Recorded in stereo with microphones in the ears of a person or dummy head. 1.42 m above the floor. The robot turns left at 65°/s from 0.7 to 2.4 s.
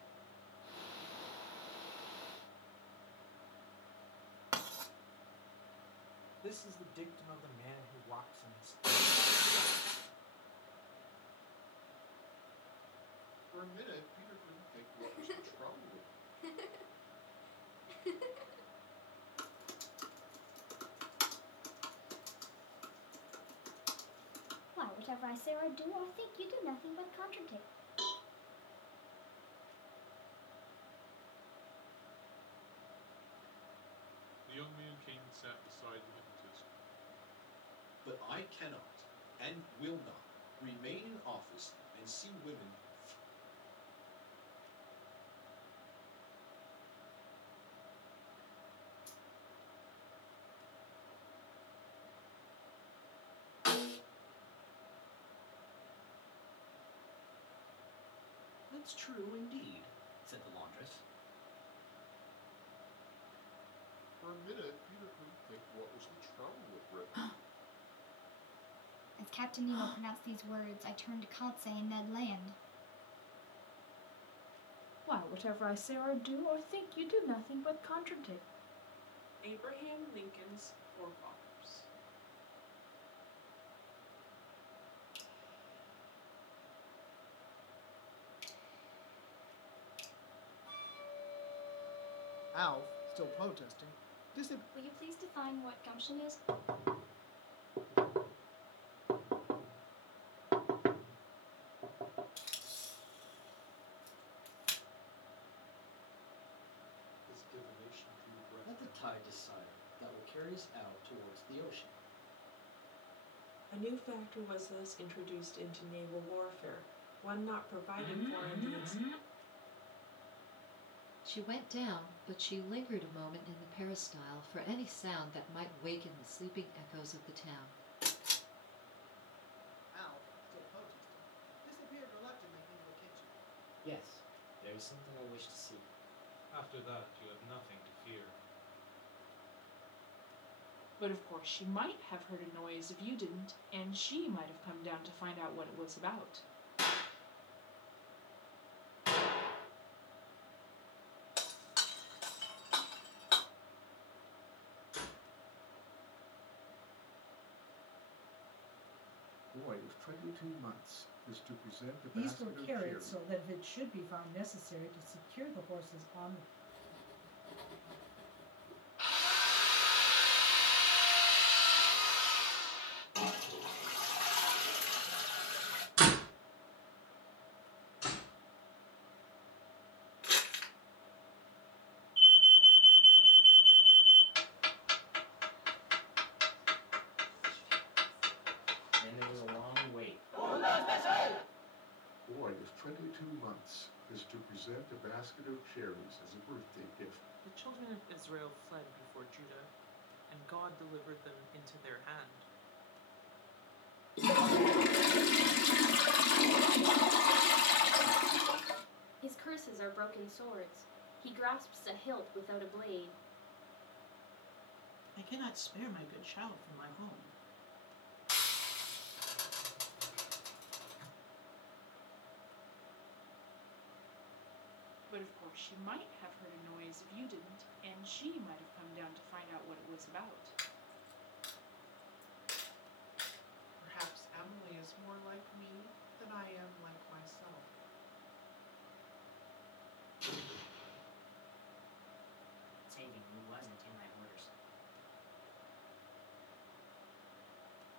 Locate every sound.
4.5 s writing: 20° right (ahead or behind), 0.9 m
6.4 s a man speaking: 35° left (ahead or behind), 1.1 m
8.8 s breaking glass: 25° left (ahead or behind), 0.7 m
13.5 s a man speaking: 60° left (ahead or behind), 3 m
15.0 s a giggle: 60° left (ahead or behind), 1.2 m
19.4 s typing on a keyboard: 80° left, 1.5 m
24.8 s a woman speaking: 40° left (ahead or behind), 0.9 m
28.0 s a cowbell: centre (ahead or behind), 1.3 m
34.5 s a man speaking: 65° right (ahead or behind), 0.6 m
38.0 s a man speaking: 80° left, 3 m
49.1 s keys jangling: 85° left, 3.5 m
53.6 s a snare drum: 65° left (ahead or behind), 2.0 m
58.7 s a man speaking: 60° left (ahead or behind), 1.6 m
64.2 s a man speaking: 80° left, 1.5 m
67.1 s a gasp: 65° left (ahead or behind), 1.0 m
69.2 s a woman speaking: 70° left (ahead or behind), 1.4 m
75.1 s a woman speaking: 60° left (ahead or behind), 0.7 m
79.4 s a woman speaking: 65° left (ahead or behind), 2.5 m
85.2 s dripping: 75° left (ahead or behind), 1.0 m
90.7 s a flute: 65° left (ahead or behind), 3 m
92.5 s a man speaking: 75° left (ahead or behind), 0.5 m
94.7 s a woman speaking: 55° left (ahead or behind), 1.6 m
96.5 s knocking: 40° right (ahead or behind), 0.7 m
102.4 s tape being pulled: 45° left (ahead or behind), 1.1 m
107.3 s a man speaking: 85° left, 3.5 m
108.7 s a man speaking: 80° left, 3 m
113.7 s a woman speaking: 60° left (ahead or behind), 2.5 m
118.0 s an alarm: 55° left (ahead or behind), 1.6 m
121.2 s a woman speaking: 75° left (ahead or behind), 1.4 m
128.0 s a camera shutter: 50° left (ahead or behind), 1.8 m
129.9 s a man speaking: 85° left, 2.5 m
133.8 s a man speaking: 70° left (ahead or behind), 3.5 m
136.5 s a man speaking: 45° left (ahead or behind), 1.4 m
141.0 s a woman speaking: 25° left (ahead or behind), 1.2 m
146.8 s a gunshot: 65° left (ahead or behind), 2.5 m
151.4 s breaking glass: 55° left (ahead or behind), 1.0 m
154.9 s a door slam: 70° left (ahead or behind), 2.5 m
159.5 s a man speaking: 65° right (ahead or behind), 0.9 m
162.1 s a woman speaking: 50° right (ahead or behind), 1.3 m
166.7 s writing: 55° left (ahead or behind), 2.5 m
169.0 s a drill: 50° left (ahead or behind), 1.5 m
173.2 s a toilet flushing: 50° left (ahead or behind), 1.7 m
176.0 s a door slam: 60° right (ahead or behind), 0.8 m
178.0 s a door slam: 55° left (ahead or behind), 1.8 m
180.2 s crumpling: 50° left (ahead or behind), 1.6 m
182.2 s an alarm: 50° left (ahead or behind), 1.9 m
184.3 s ticking: 75° left (ahead or behind), 2.5 m
189.0 s a man speaking: 80° left, 1.7 m
190.3 s a shout: 10° left (ahead or behind), 1.2 m
192.3 s a man speaking: 80° left, 3.5 m
197.4 s a woman speaking: 60° right (ahead or behind), 0.6 m
204.2 s a toilet flushing: 55° left (ahead or behind), 0.7 m
209.2 s a woman speaking: 55° left (ahead or behind), 1.5 m
215.2 s a man speaking: 80° left, 2.0 m
218.3 s frying: 75° left (ahead or behind), 2.5 m
225.1 s a woman speaking: 45° right (ahead or behind), 0.7 m
230.6 s a dropped coin: 55° left (ahead or behind), 2 m
233.8 s a woman speaking: 85° left, 2 m
240.2 s an explosion: 75° left (ahead or behind), 2.5 m
242.9 s a man speaking: 65° left (ahead or behind), 3.5 m